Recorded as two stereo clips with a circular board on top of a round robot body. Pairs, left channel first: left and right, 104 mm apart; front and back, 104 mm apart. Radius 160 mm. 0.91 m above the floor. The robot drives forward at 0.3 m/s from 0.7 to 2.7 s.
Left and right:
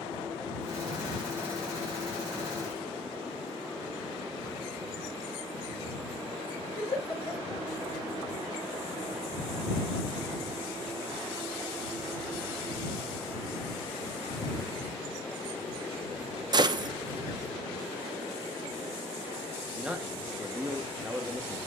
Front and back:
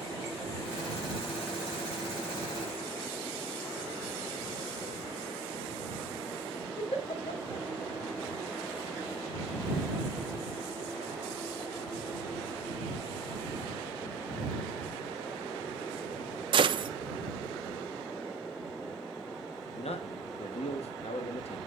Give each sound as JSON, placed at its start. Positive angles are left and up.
{"t": 6.8, "sound": "a giggle", "azimuth_deg": 30, "distance_m": 8.5}
{"t": 16.5, "sound": "a gunshot", "azimuth_deg": -140, "distance_m": 0.8}
{"t": 19.8, "sound": "a man speaking", "azimuth_deg": -10, "distance_m": 1.4}